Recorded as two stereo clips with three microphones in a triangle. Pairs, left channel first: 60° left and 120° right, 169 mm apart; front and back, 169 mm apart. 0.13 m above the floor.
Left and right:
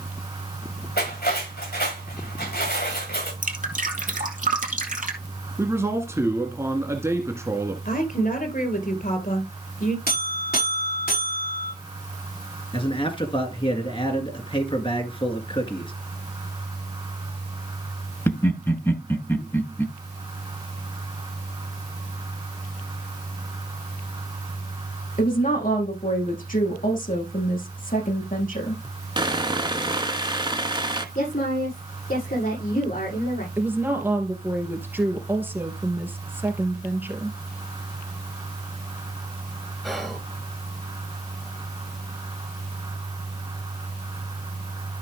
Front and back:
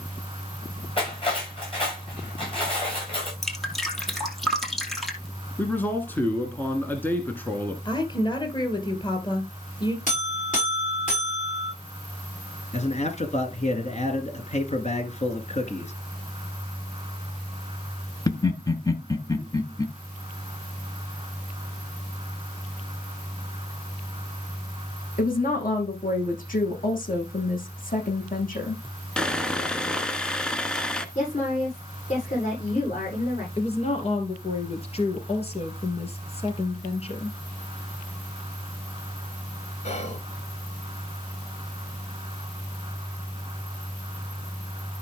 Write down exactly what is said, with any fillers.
We resolve, too, upon a day patrol of... I cannot agree with you, Papa. You... As an afterthought, he had added a paper bag full of cookies. It was not long before he withdrew also from this second venture. Yes, Marius. Yes, Cosette, you are in the right. It was not long before he withdrew also from this second venture.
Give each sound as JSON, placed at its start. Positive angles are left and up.
{"t": 1.0, "sound": "cutlery clinking", "azimuth_deg": 55, "distance_m": 8.0}
{"t": 3.4, "sound": "dripping", "azimuth_deg": -90, "distance_m": 2.0}
{"t": 5.6, "sound": "a man speaking", "azimuth_deg": -65, "distance_m": 1.6}
{"t": 7.8, "sound": "a woman speaking", "azimuth_deg": 60, "distance_m": 3.0}
{"t": 10.1, "sound": "a buzzer", "azimuth_deg": 40, "distance_m": 7.0}
{"t": 12.7, "sound": "a man speaking", "azimuth_deg": 15, "distance_m": 2.0}
{"t": 18.3, "sound": "laughter", "azimuth_deg": 10, "distance_m": 1.2}
{"t": 25.2, "sound": "a woman speaking", "azimuth_deg": 30, "distance_m": 6.0}
{"t": 29.2, "sound": "sawing", "azimuth_deg": -80, "distance_m": 1.1}
{"t": 31.1, "sound": "a woman speaking", "azimuth_deg": 40, "distance_m": 7.5}
{"t": 33.6, "sound": "a woman speaking", "azimuth_deg": -45, "distance_m": 3.5}
{"t": 39.8, "sound": "whispering", "azimuth_deg": -30, "distance_m": 2.5}